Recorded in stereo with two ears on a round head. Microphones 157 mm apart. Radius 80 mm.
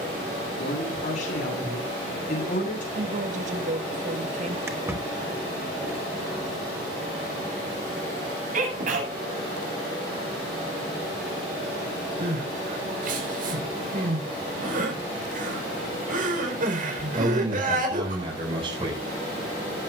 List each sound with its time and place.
0.6 s a man speaking: 50° left (ahead or behind), 9 m
3.0 s a woman speaking: 50° right (ahead or behind), 1.5 m
4.7 s a splash: 15° right (ahead or behind), 2.5 m
8.5 s a sneeze: 55° right (ahead or behind), 8.5 m
12.2 s crying: 55° right (ahead or behind), 4 m
17.2 s a man speaking: 40° right (ahead or behind), 6 m